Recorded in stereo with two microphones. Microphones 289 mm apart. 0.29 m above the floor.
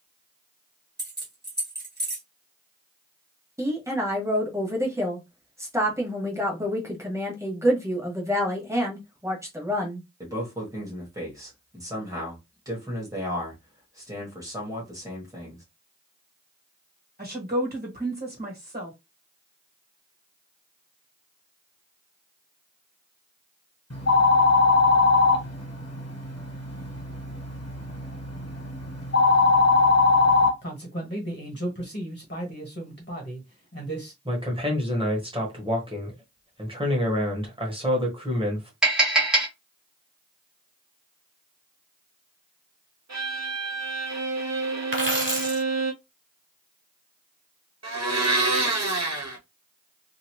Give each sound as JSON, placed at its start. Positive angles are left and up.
{"t": 1.0, "sound": "keys jangling", "side_deg": -35, "distance_m": 1.1}
{"t": 3.6, "sound": "a woman speaking", "side_deg": -10, "distance_m": 1.2}
{"t": 10.2, "sound": "a man speaking", "side_deg": -10, "distance_m": 1.4}
{"t": 17.2, "sound": "a woman speaking", "side_deg": -35, "distance_m": 1.7}
{"t": 23.9, "sound": "a phone ringing", "side_deg": 55, "distance_m": 1.2}
{"t": 30.6, "sound": "a man speaking", "side_deg": 35, "distance_m": 1.5}
{"t": 34.2, "sound": "a man speaking", "side_deg": -20, "distance_m": 1.2}
{"t": 38.8, "sound": "tapping", "side_deg": -5, "distance_m": 1.7}
{"t": 43.1, "sound": "a violin", "side_deg": -65, "distance_m": 0.7}
{"t": 44.9, "sound": "a dropped coin", "side_deg": -45, "distance_m": 1.5}
{"t": 47.8, "sound": "a blender", "side_deg": -65, "distance_m": 1.2}